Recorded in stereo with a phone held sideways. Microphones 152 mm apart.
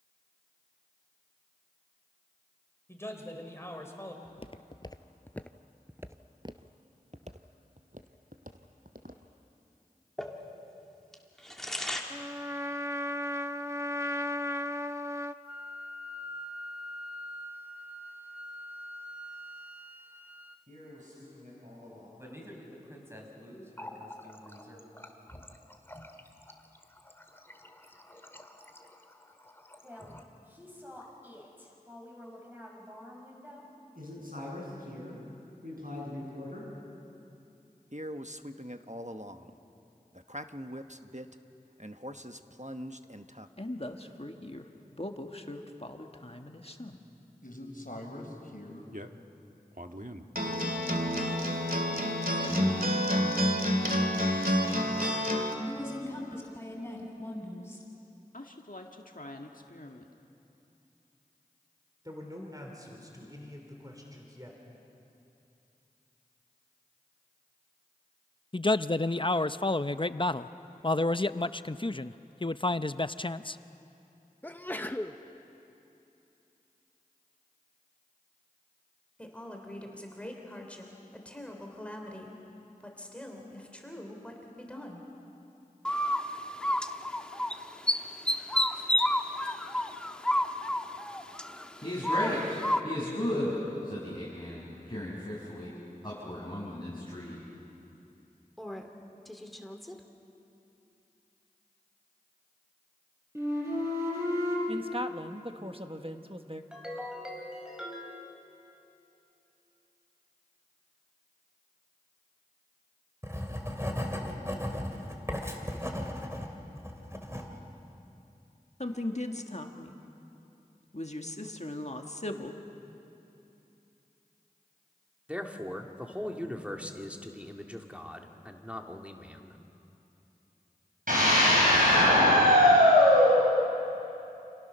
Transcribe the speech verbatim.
He judged that in the hours following. Here was sleeping it all along. But neither did the princess lose her costume razor. Well, he saw it while we were looking out the barn window. Isn't Cyrus here? Replied the reporter. Here was sweeping it all along. The cracking whips bit, and horses plunged and tugged. And thus, for a year, Bobo served Father Time and his son. Isn't Cyrus here? Yet, oddly enough. He was encompassed by a net of wonders. I should like to try an experiment. There were no answers to any of the questions yet. He judged that in the hours following a great battle, while there was yet much confusion, he would find his best chance. They all agreed it was a great hardship, a terrible calamity. But still, if true, what could be done? He is right. He is good, said the ape man, peering fearfully upward among them in the street. Or did you chance it? In Scotland, the course of events was very... Something did stop me. It was your sister-in-law, Sybil. Therefore, the whole universe is to the image of God, and not only man.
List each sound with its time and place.
2.9 s a man speaking: 15° left (ahead or behind), 3.5 m
4.2 s footsteps: 45° left (ahead or behind), 1.1 m; by 9.2 s 70° right (ahead or behind), 2 m
10.2 s crumpling: 5° left (ahead or behind), 2 m
12.1 s a trumpet: 20° right (ahead or behind), 0.6 m
15.4 s a flute: 10° right (ahead or behind), 1.9 m
20.7 s a man speaking: 60° right (ahead or behind), 6 m
22.2 s a man speaking: 15° right (ahead or behind), 5 m
23.8 s a running tap: 15° left (ahead or behind), 1.6 m
29.8 s a woman speaking: 15° right (ahead or behind), 6 m
34.0 s a man speaking: 65° right (ahead or behind), 8.5 m
37.9 s a man speaking: 50° right (ahead or behind), 1.1 m
43.6 s a man speaking: 40° left (ahead or behind), 1.6 m
47.4 s a man speaking: 65° left (ahead or behind), 4 m
48.9 s a man speaking: 60° right (ahead or behind), 1.3 m
50.4 s a guitar: 70° right (ahead or behind), 2 m
55.6 s a woman speaking: 15° left (ahead or behind), 6 m
58.3 s a woman speaking: 65° left (ahead or behind), 1.6 m
62.0 s a man speaking: 25° right (ahead or behind), 3.5 m
68.5 s a man speaking: 35° left (ahead or behind), 0.5 m
74.4 s a sneeze: 15° left (ahead or behind), 0.8 m
79.2 s a woman speaking: 10° left (ahead or behind), 3 m
85.8 s a bird: 5° left (ahead or behind), 0.9 m
91.8 s a man speaking: 30° left (ahead or behind), 6 m
98.6 s a woman speaking: centre (ahead or behind), 2 m
103.3 s a flute: 20° right (ahead or behind), 6.5 m
104.7 s a man speaking: 35° right (ahead or behind), 1.2 m
106.7 s a ringtone: 5° right (ahead or behind), 4 m
113.2 s writing: 20° right (ahead or behind), 2.5 m
118.8 s a woman speaking: 50° left (ahead or behind), 1.7 m
125.3 s a man speaking: 10° right (ahead or behind), 1.9 m
131.1 s a scream: 70° right (ahead or behind), 5 m